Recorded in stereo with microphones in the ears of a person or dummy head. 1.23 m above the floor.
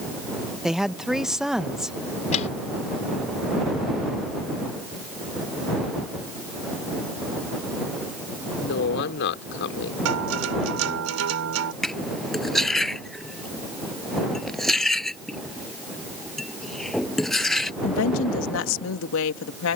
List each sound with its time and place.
0.6 s a woman speaking: 5° right (ahead or behind)
2.3 s a man speaking: 45° left (ahead or behind)
8.6 s a woman speaking: 70° left (ahead or behind)
10.1 s a guitar: 85° right
11.8 s cutlery clinking: centre (ahead or behind)
17.8 s a woman speaking: 65° left (ahead or behind)